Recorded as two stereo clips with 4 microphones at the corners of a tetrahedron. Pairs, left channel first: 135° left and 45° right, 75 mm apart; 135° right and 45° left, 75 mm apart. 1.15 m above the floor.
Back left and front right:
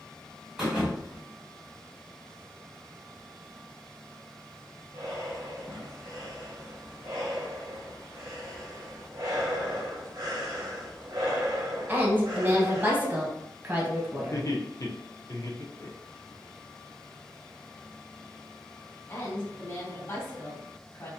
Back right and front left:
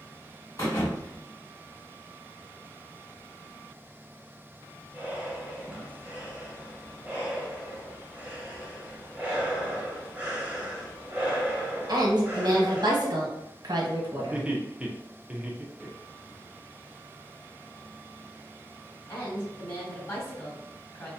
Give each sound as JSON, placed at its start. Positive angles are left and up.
{"t": 0.6, "sound": "a thud", "azimuth_deg": -125, "distance_m": 1.2}
{"t": 4.9, "sound": "breathing", "azimuth_deg": -20, "distance_m": 0.8}
{"t": 11.9, "sound": "a woman speaking", "azimuth_deg": 20, "distance_m": 0.9}
{"t": 14.3, "sound": "laughter", "azimuth_deg": 115, "distance_m": 0.5}
{"t": 19.1, "sound": "a woman speaking", "azimuth_deg": 180, "distance_m": 1.7}